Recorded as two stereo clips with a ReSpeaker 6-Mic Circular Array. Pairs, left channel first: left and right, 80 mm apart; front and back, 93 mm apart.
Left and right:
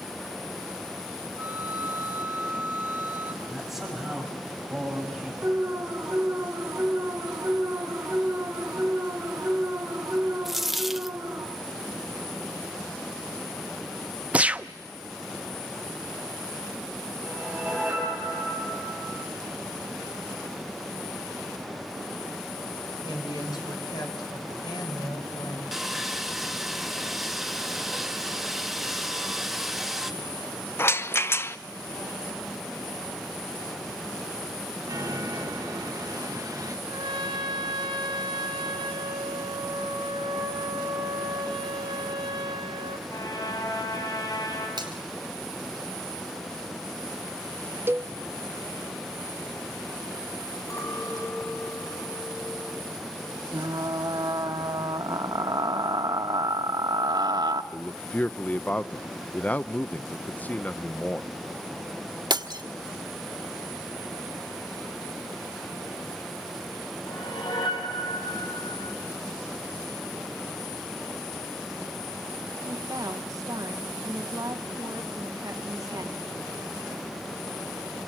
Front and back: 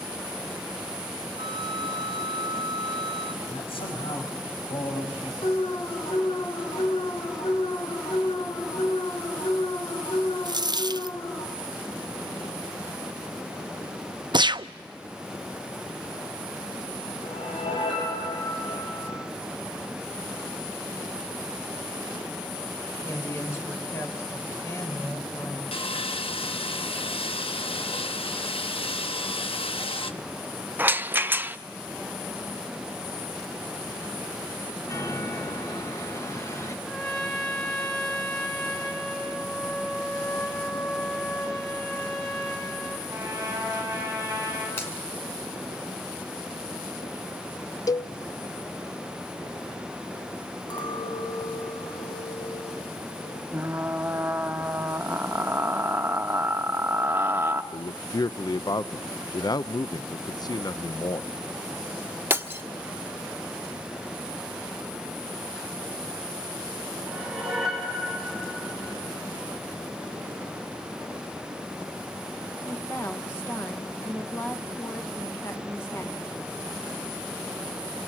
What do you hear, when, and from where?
1.4 s a flute: 155° right, 1.0 m
3.4 s a man speaking: 5° right, 5.5 m
5.4 s an alarm: 25° right, 6 m
10.4 s a dropped coin: straight behind, 0.5 m
14.3 s a gunshot: 160° right, 0.5 m
17.2 s a whoosh: 10° right, 9 m
23.0 s a woman speaking: 60° left, 4.5 m
25.7 s sawing: 5° right, 1.0 m
30.8 s a rattle: 130° left, 0.6 m
34.8 s a chime: 55° right, 1.2 m
36.9 s a trumpet: 80° right, 2.5 m
43.1 s a trumpet: 120° left, 7.5 m
44.8 s a finger snap: 65° right, 4.5 m
47.9 s a cowbell: 35° right, 0.6 m
50.7 s a clink: 40° left, 5 m
53.5 s frying: 110° right, 1.1 m
57.7 s a man speaking: 25° left, 0.5 m
62.3 s breaking glass: 115° right, 1.1 m
67.1 s a whoosh: 95° left, 4 m
72.7 s a woman speaking: 60° right, 1.2 m